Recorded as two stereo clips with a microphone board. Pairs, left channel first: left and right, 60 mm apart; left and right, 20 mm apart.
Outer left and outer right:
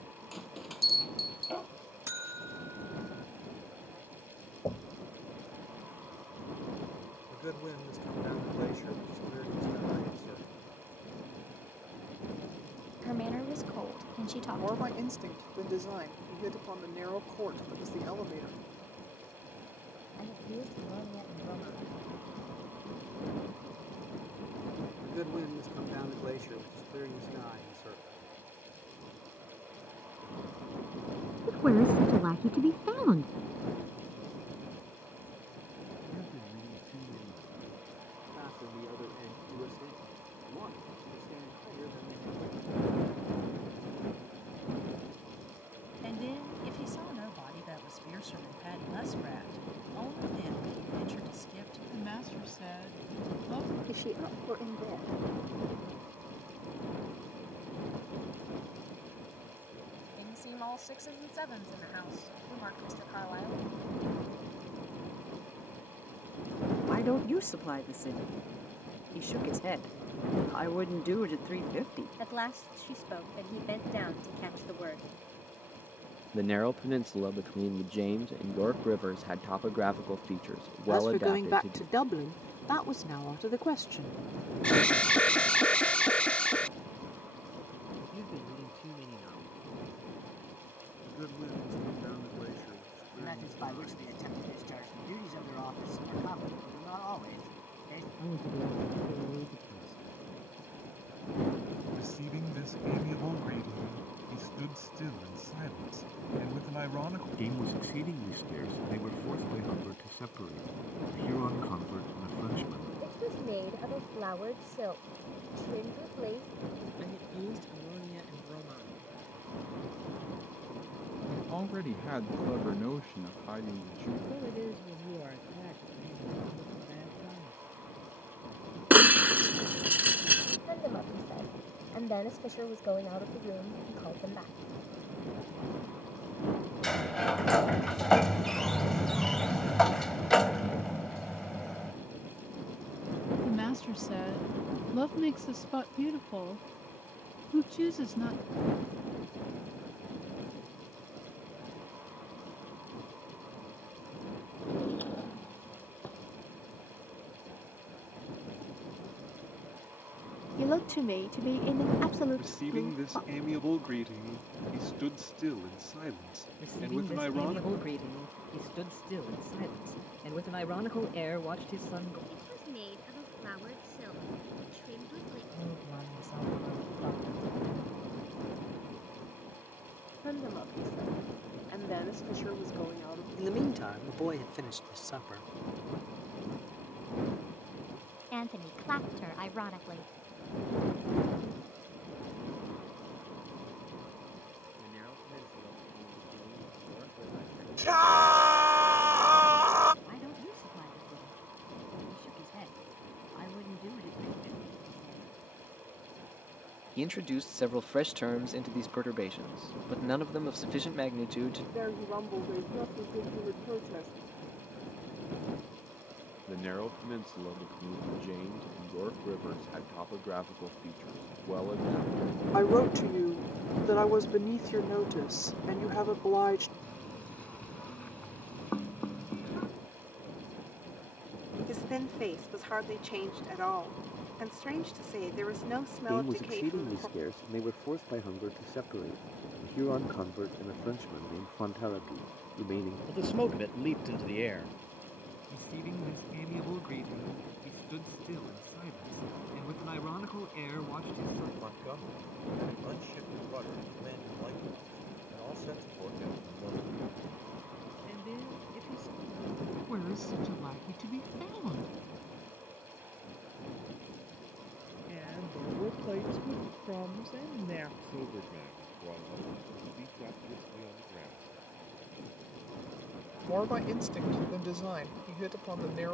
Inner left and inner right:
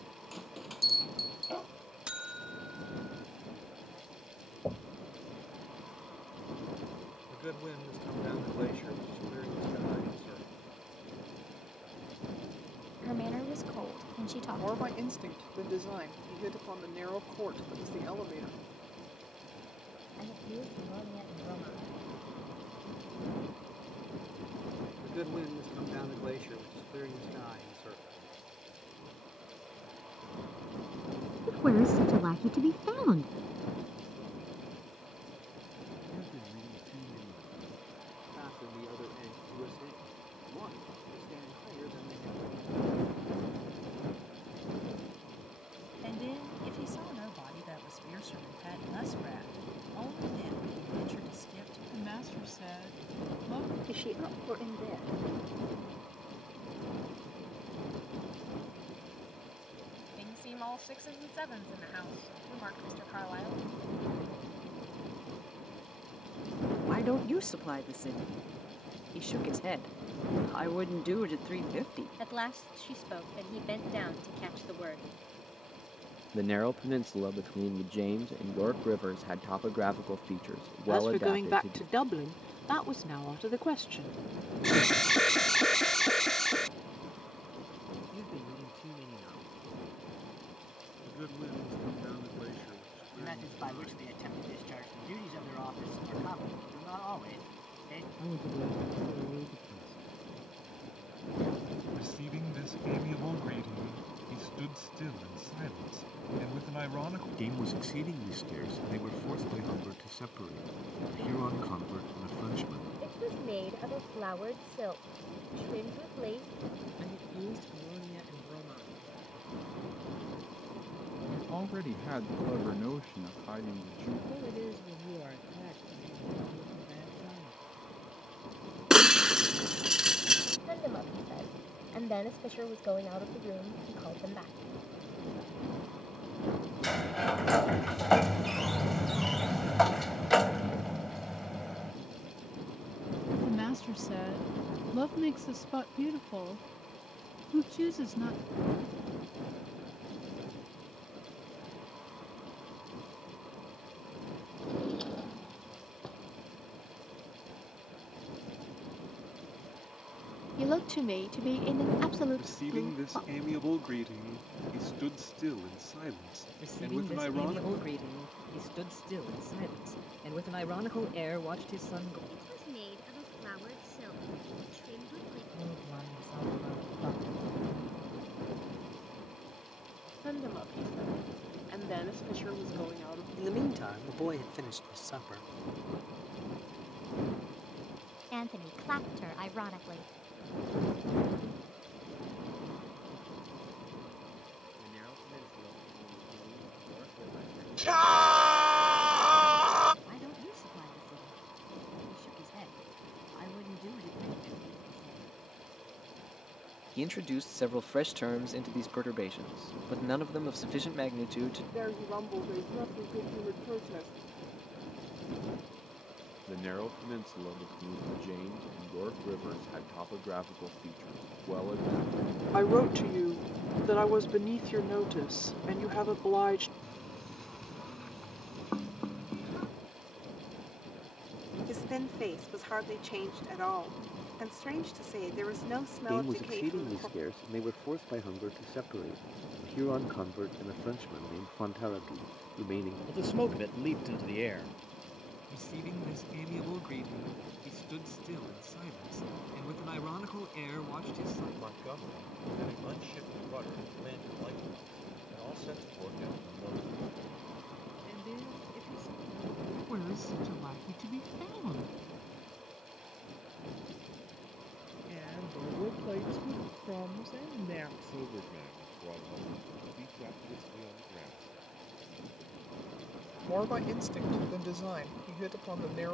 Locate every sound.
0.3 s a bell: centre (ahead or behind)
2.1 s a buzzer: 50° right (ahead or behind)
4.7 s knocking: 70° left (ahead or behind)
7.3 s a man speaking: 75° left (ahead or behind)
13.0 s a woman speaking: 10° right (ahead or behind)
14.6 s a woman speaking: 70° right (ahead or behind)
20.2 s a woman speaking: 75° left (ahead or behind)
25.0 s a man speaking: 70° right (ahead or behind)
31.5 s a woman speaking: 25° right (ahead or behind)
36.1 s a man speaking: 45° left (ahead or behind)
38.4 s a man speaking: 70° right (ahead or behind)
46.0 s a woman speaking: centre (ahead or behind)
51.9 s a woman speaking: 20° left (ahead or behind)
53.9 s a woman speaking: 75° right (ahead or behind)
60.2 s a woman speaking: 80° left
66.9 s a woman speaking: 45° left (ahead or behind)
72.2 s a woman speaking: 50° left (ahead or behind)
76.3 s a man speaking: 5° right (ahead or behind)
80.9 s a woman speaking: 75° left (ahead or behind)
84.6 s an alarm: 20° left (ahead or behind)
88.1 s a man speaking: 15° left (ahead or behind)
91.0 s a man speaking: 55° left (ahead or behind)
93.2 s a man speaking: 80° left
98.2 s a man speaking: 65° left (ahead or behind)
101.9 s a man speaking: 55° right (ahead or behind)
107.4 s a man speaking: 35° left (ahead or behind)
113.0 s a woman speaking: 85° right
117.0 s a woman speaking: 5° right (ahead or behind)
121.3 s a man speaking: centre (ahead or behind)
124.3 s a man speaking: 25° right (ahead or behind)
128.9 s breaking glass: 30° right (ahead or behind)
130.7 s a woman speaking: 80° left
136.8 s a sliding door: 10° left (ahead or behind)
143.4 s a woman speaking: 10° left (ahead or behind)
154.6 s a drawer: 35° left (ahead or behind)
160.6 s a woman speaking: 45° left (ahead or behind)
162.4 s a man speaking: 15° right (ahead or behind)
166.6 s a man speaking: 25° left (ahead or behind)
172.3 s a woman speaking: 15° right (ahead or behind)
175.5 s a woman speaking: 80° left
180.2 s a woman speaking: 65° left (ahead or behind)
183.4 s a man speaking: 5° left (ahead or behind)
188.3 s a woman speaking: 25° left (ahead or behind)
194.8 s a man speaking: 40° right (ahead or behind)
197.8 s a scream: 50° right (ahead or behind)
200.0 s a woman speaking: 25° left (ahead or behind)
207.0 s a man speaking: 15° right (ahead or behind)
211.7 s a woman speaking: 55° right (ahead or behind)
216.5 s a man speaking: 15° left (ahead or behind)
222.5 s a woman speaking: 70° left (ahead or behind)
226.8 s knocking: 25° left (ahead or behind)
231.7 s a woman speaking: 15° right (ahead or behind)
236.1 s a man speaking: 75° left (ahead or behind)
243.1 s a man speaking: 15° left (ahead or behind)
245.5 s a man speaking: 35° left (ahead or behind)
251.6 s a man speaking: 50° right (ahead or behind)
258.1 s a woman speaking: 5° left (ahead or behind)
259.7 s a woman speaking: 10° left (ahead or behind)
265.1 s a woman speaking: 15° right (ahead or behind)
268.0 s a man speaking: 25° right (ahead or behind)
273.5 s a woman speaking: 10° right (ahead or behind)